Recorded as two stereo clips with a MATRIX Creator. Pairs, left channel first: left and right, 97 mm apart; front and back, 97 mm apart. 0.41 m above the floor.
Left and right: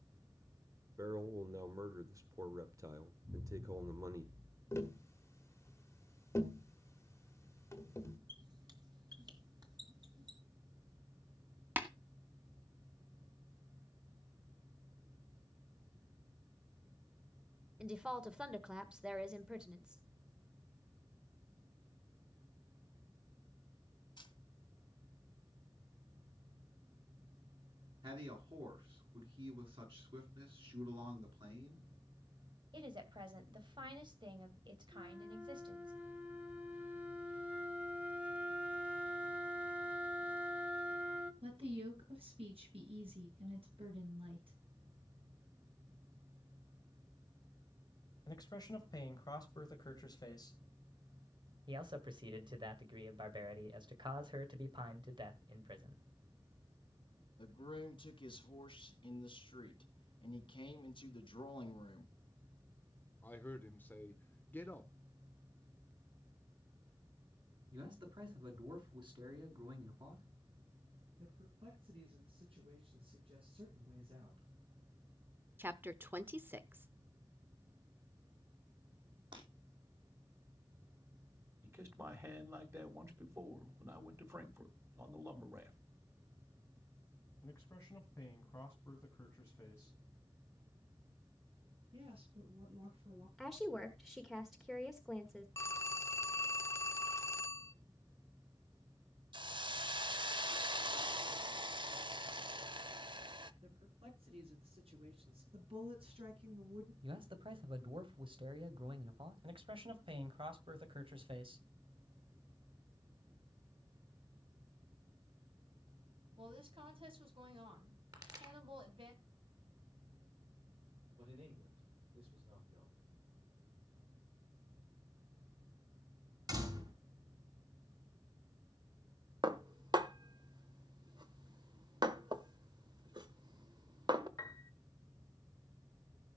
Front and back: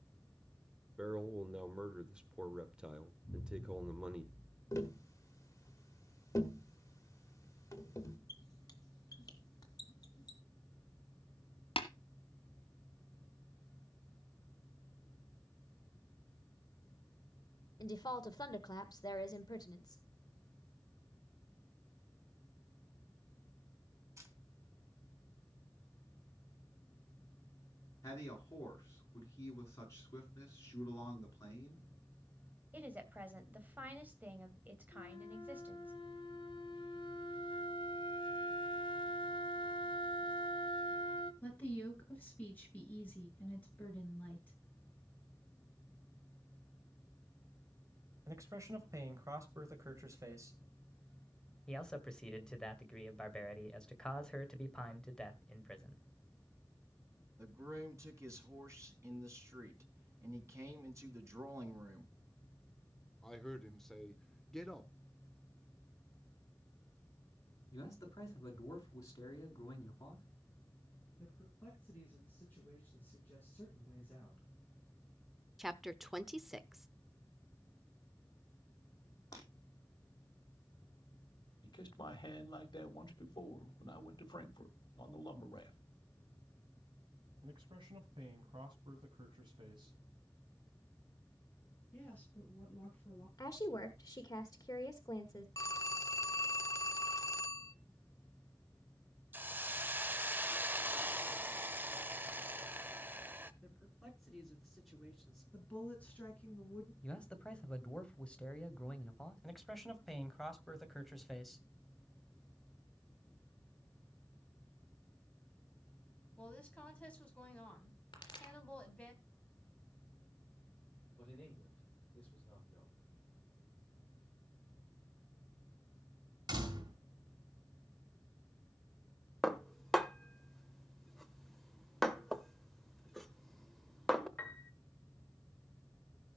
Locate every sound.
1.0 s a man speaking: 105° right, 1.0 m
3.2 s an explosion: 40° right, 4.5 m
4.7 s tapping: 45° left, 1.6 m
8.3 s a squeak: 50° right, 2 m
11.8 s tapping: 20° right, 1.3 m
17.8 s a woman speaking: 15° right, 1.2 m
24.2 s a camera shutter: 120° left, 2.0 m
28.0 s a man speaking: 60° right, 6 m
32.7 s a woman speaking: 110° right, 2.5 m
34.9 s a flute: 15° right, 1.3 m
41.4 s a woman speaking: 75° right, 7.5 m
48.3 s a man speaking: 125° left, 2.5 m
51.7 s a man speaking: 80° right, 2 m
57.4 s a man speaking: 120° left, 3.5 m
63.2 s a man speaking: 80° left, 1.1 m
67.7 s a man speaking: 55° right, 4.5 m
71.2 s a man speaking: 75° right, 5 m
75.6 s a woman speaking: 100° right, 0.8 m
79.3 s breaking glass: 55° right, 5 m
81.6 s a man speaking: 35° right, 2.5 m
87.4 s a man speaking: 155° left, 2.5 m
91.9 s a woman speaking: 75° right, 9 m
93.4 s a woman speaking: straight ahead, 1.4 m
95.6 s a phone ringing: 45° left, 0.5 m
99.3 s a hiss: 115° right, 0.6 m
103.6 s a man speaking: 85° right, 6.5 m
105.5 s a woman speaking: 75° right, 5 m
107.0 s a man speaking: 80° right, 1.6 m
109.4 s a man speaking: 90° right, 2 m
116.4 s a woman speaking: 75° right, 3 m
118.1 s a pop: 40° right, 3.5 m
121.2 s a man speaking: 75° right, 10 m
126.5 s a door slam: 135° right, 3.5 m
129.4 s dishes clattering: 85° right, 1.0 m
134.4 s a piano: 65° left, 1.4 m